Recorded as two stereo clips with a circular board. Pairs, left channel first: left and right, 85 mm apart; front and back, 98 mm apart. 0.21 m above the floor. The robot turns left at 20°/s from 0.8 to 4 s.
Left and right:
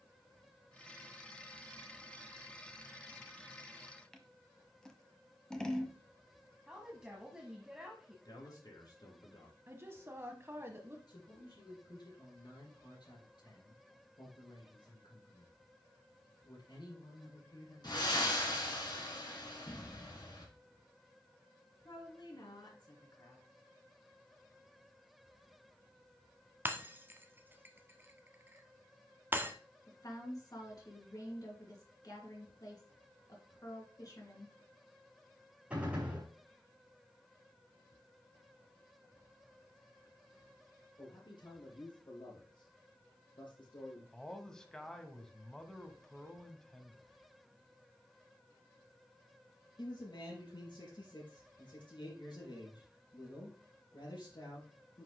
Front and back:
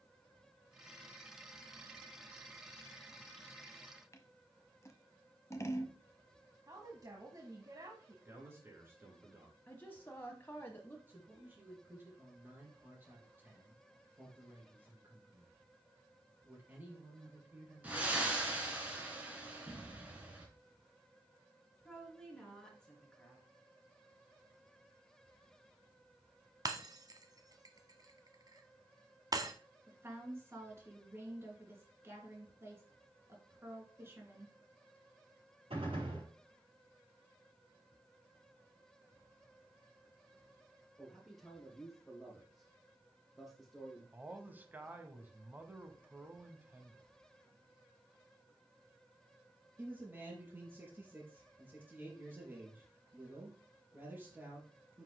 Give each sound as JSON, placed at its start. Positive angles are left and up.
{"t": 4.1, "sound": "scissors", "azimuth_deg": 15, "distance_m": 0.9}
{"t": 6.7, "sound": "a woman speaking", "azimuth_deg": -170, "distance_m": 1.2}
{"t": 8.2, "sound": "a man speaking", "azimuth_deg": 120, "distance_m": 3.5}
{"t": 9.7, "sound": "a woman speaking", "azimuth_deg": -55, "distance_m": 1.1}
{"t": 11.1, "sound": "a man speaking", "azimuth_deg": 110, "distance_m": 4.0}
{"t": 17.8, "sound": "breathing", "azimuth_deg": 105, "distance_m": 2.5}
{"t": 21.9, "sound": "a woman speaking", "azimuth_deg": 80, "distance_m": 3.5}
{"t": 26.6, "sound": "breaking glass", "azimuth_deg": -150, "distance_m": 0.9}
{"t": 29.9, "sound": "a woman speaking", "azimuth_deg": 120, "distance_m": 3.5}
{"t": 35.7, "sound": "a gunshot", "azimuth_deg": -165, "distance_m": 6.0}
{"t": 41.0, "sound": "a man speaking", "azimuth_deg": 90, "distance_m": 4.5}
{"t": 44.1, "sound": "a man speaking", "azimuth_deg": 155, "distance_m": 1.0}
{"t": 49.8, "sound": "a man speaking", "azimuth_deg": 110, "distance_m": 4.5}